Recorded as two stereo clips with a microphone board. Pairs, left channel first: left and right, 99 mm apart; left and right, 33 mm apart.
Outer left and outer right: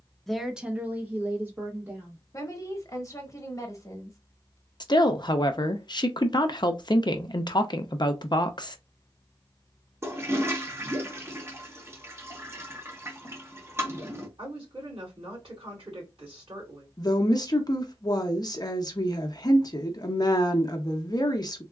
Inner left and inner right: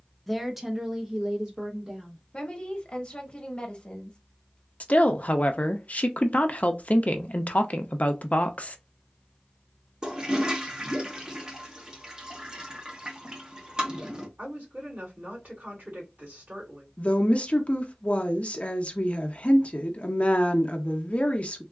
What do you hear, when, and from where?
0.3 s a woman speaking: centre (ahead or behind), 0.5 m; by 2.2 s 25° right (ahead or behind), 1.3 m
2.3 s a woman speaking: 30° left (ahead or behind), 0.9 m
4.8 s a woman speaking: 45° left (ahead or behind), 0.5 m
10.0 s a toilet flushing: 25° right (ahead or behind), 0.8 m
14.4 s a woman speaking: 65° right (ahead or behind), 2 m
17.0 s a woman speaking: 40° left (ahead or behind), 0.7 m